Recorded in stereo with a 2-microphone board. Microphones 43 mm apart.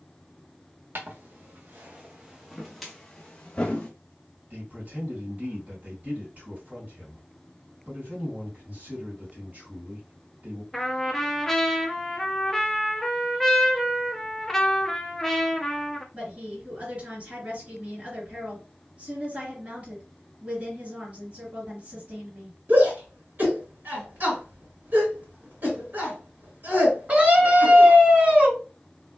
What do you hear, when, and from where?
0.9 s footsteps: 55° right (ahead or behind), 1.3 m; by 3.9 s 35° left (ahead or behind), 1.3 m
4.5 s a man speaking: 40° right (ahead or behind), 2.5 m
10.7 s a trumpet: 5° left (ahead or behind), 0.6 m
16.1 s a woman speaking: 35° right (ahead or behind), 2.5 m
22.7 s a shout: 50° right (ahead or behind), 2.5 m
27.1 s a scream: 35° right (ahead or behind), 1.5 m